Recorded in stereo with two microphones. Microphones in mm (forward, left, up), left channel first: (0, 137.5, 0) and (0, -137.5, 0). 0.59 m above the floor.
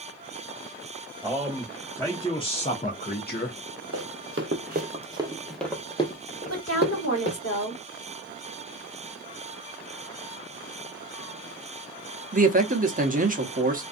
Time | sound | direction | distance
1.2 | a man speaking | 5° right (ahead or behind) | 1.0 m
3.9 | running footsteps | 55° right (ahead or behind) | 0.9 m
6.5 | a woman speaking | 50° left (ahead or behind) | 1.7 m
12.3 | a man speaking | 30° right (ahead or behind) | 0.7 m